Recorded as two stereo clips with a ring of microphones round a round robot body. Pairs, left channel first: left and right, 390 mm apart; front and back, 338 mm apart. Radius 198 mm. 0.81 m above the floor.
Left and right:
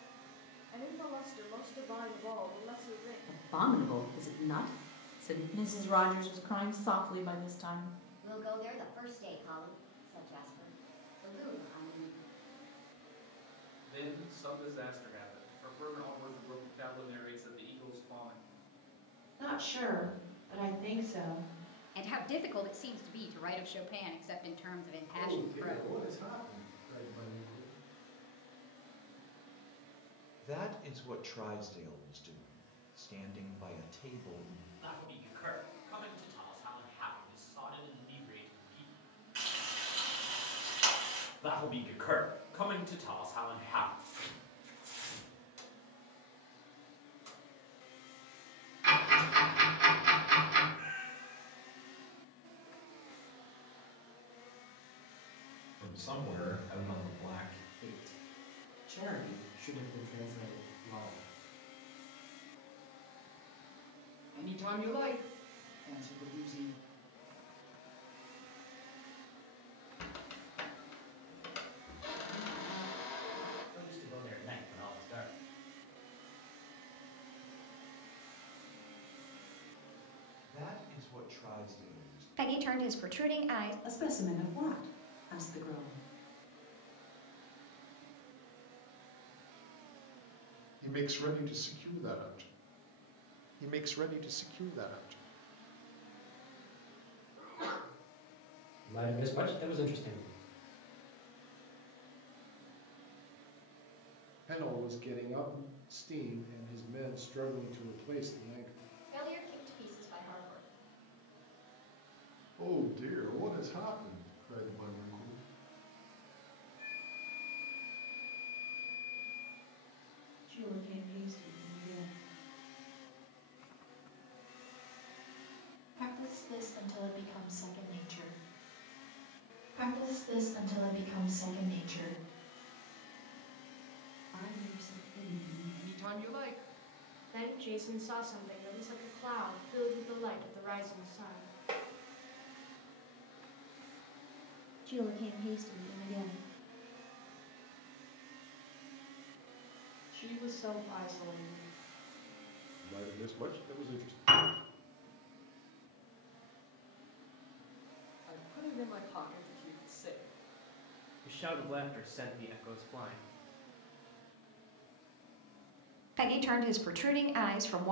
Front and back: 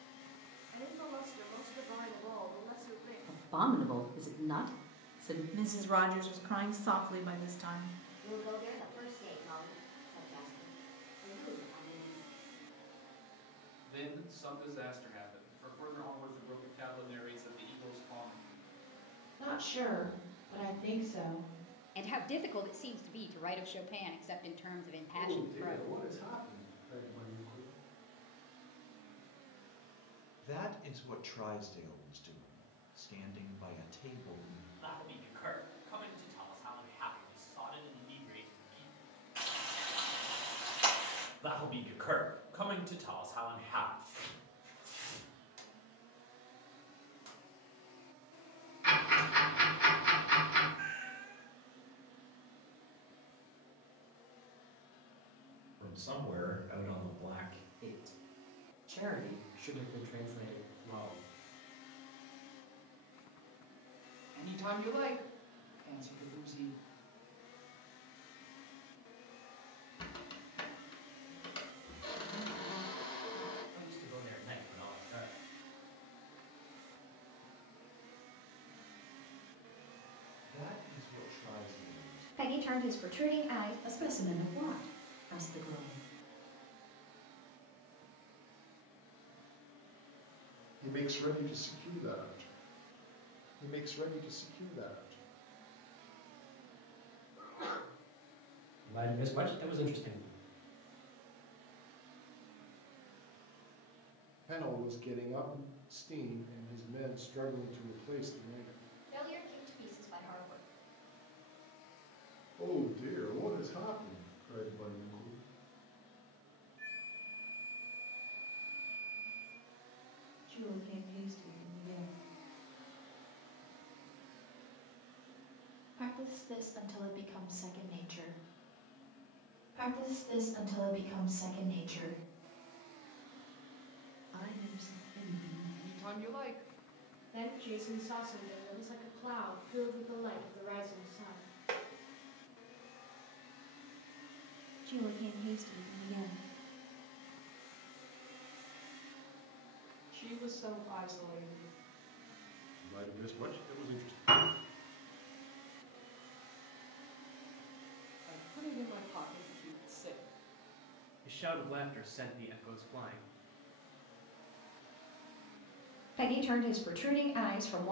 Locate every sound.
0.7 s a woman speaking: 165° right, 1.0 m
3.3 s a woman speaking: 105° left, 1.0 m
5.5 s a woman speaking: 160° left, 0.7 m
8.2 s a woman speaking: 95° right, 2.5 m
13.9 s a man speaking: 155° right, 1.8 m
19.4 s a woman speaking: 110° right, 2.5 m
21.9 s a woman speaking: 60° left, 0.5 m
25.1 s a man speaking: 95° right, 2 m
30.4 s a man speaking: straight ahead, 0.6 m
34.8 s a man speaking: 145° right, 2.5 m
39.4 s frying: 95° right, 2.5 m
41.4 s a man speaking: 110° left, 1.7 m
44.0 s tearing paper: 125° right, 2.5 m
45.6 s a drawer: 165° right, 2 m
48.8 s ticking: 130° right, 1.9 m
50.8 s a cat meowing: 160° right, 0.8 m
55.8 s a man speaking: 130° left, 2 m
57.8 s a man speaking: 120° left, 1.2 m
64.3 s a woman speaking: 165° right, 1.3 m
70.0 s a squeak: 70° left, 0.9 m
73.7 s a man speaking: 175° left, 2.0 m
80.5 s a man speaking: 115° right, 2.5 m
82.4 s a woman speaking: 95° right, 0.8 m
83.8 s a woman speaking: 115° left, 1.8 m
90.8 s a man speaking: 120° right, 1.2 m
93.6 s a man speaking: 70° right, 0.5 m
97.4 s a sneeze: 100° right, 1.4 m
98.8 s a man speaking: 160° left, 1.9 m
104.5 s a man speaking: 125° right, 0.8 m
109.1 s a woman speaking: 140° right, 2.0 m
112.6 s a man speaking: 75° right, 1.1 m
116.8 s a flute: 165° left, 0.7 m
120.5 s a woman speaking: 140° right, 2.0 m
126.0 s a woman speaking: 95° left, 1.4 m
129.8 s a woman speaking: 155° right, 2.5 m
134.3 s a woman speaking: 155° left, 1.1 m
135.8 s a woman speaking: 95° right, 0.5 m
137.3 s a woman speaking: 110° right, 1.3 m
141.7 s tapping: 170° right, 0.7 m
144.9 s a woman speaking: 175° left, 0.7 m
150.1 s a woman speaking: 150° left, 1.4 m
152.8 s a man speaking: 165° right, 0.7 m
154.3 s a piano: 100° right, 1.3 m
158.3 s a man speaking: 110° left, 1.0 m
161.2 s a man speaking: 170° right, 0.6 m
166.2 s a woman speaking: 75° right, 0.7 m